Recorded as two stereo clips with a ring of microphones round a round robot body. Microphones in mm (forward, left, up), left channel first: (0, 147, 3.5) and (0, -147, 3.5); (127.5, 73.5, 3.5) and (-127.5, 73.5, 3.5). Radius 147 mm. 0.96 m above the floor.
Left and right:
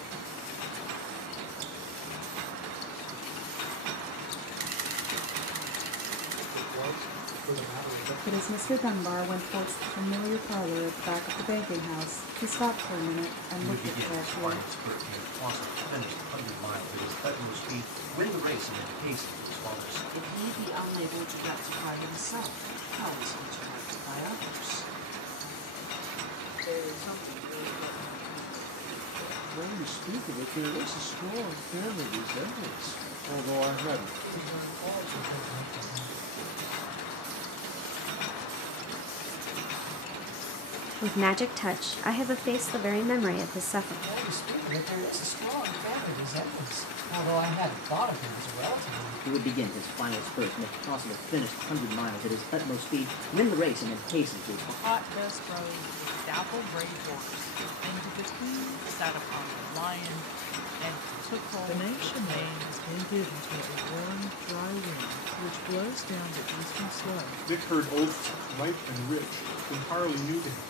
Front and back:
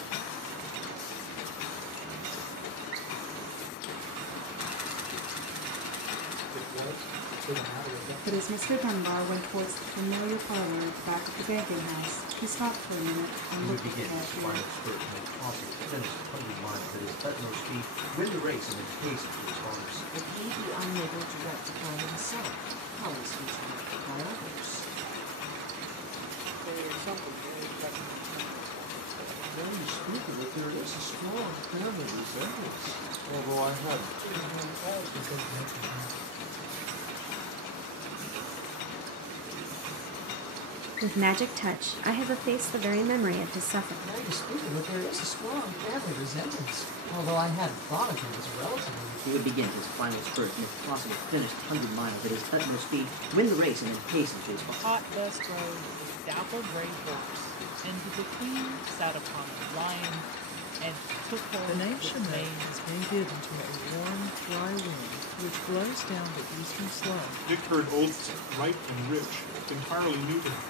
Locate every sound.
4.6 s a camera shutter: 90° right, 1.7 m
6.5 s a man speaking: 125° right, 3.5 m
8.2 s a woman speaking: 175° left, 2.0 m
13.6 s a man speaking: 120° right, 4.5 m
20.1 s a woman speaking: 110° right, 6.5 m
26.6 s a man speaking: 130° left, 1.5 m
29.5 s a man speaking: 165° right, 1.8 m
34.2 s a man speaking: 125° right, 4.5 m
41.0 s a woman speaking: straight behind, 0.7 m
44.0 s a man speaking: 100° right, 6 m
49.2 s a man speaking: 160° left, 1.3 m
54.8 s a woman speaking: 115° left, 0.7 m
61.7 s a woman speaking: 40° left, 0.7 m
67.5 s a man speaking: 170° left, 2 m